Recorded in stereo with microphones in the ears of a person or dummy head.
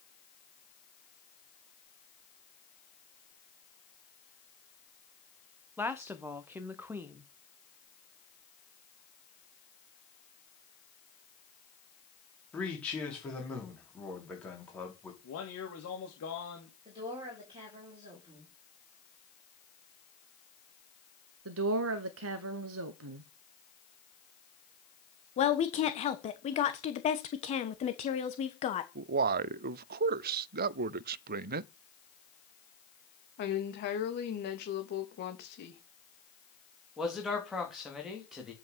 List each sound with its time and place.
5.8 s a woman speaking: 10° right (ahead or behind), 1.1 m
12.5 s a man speaking: 5° left (ahead or behind), 4.5 m
15.2 s a man speaking: 70° left (ahead or behind), 2.5 m
16.9 s a woman speaking: 25° right (ahead or behind), 4.5 m
21.4 s a woman speaking: 65° right (ahead or behind), 0.8 m
25.4 s a woman speaking: 25° left (ahead or behind), 1.0 m
28.9 s a man speaking: 45° right (ahead or behind), 0.5 m
33.4 s a woman speaking: 45° left (ahead or behind), 2 m
37.0 s a man speaking: 5° right (ahead or behind), 3.5 m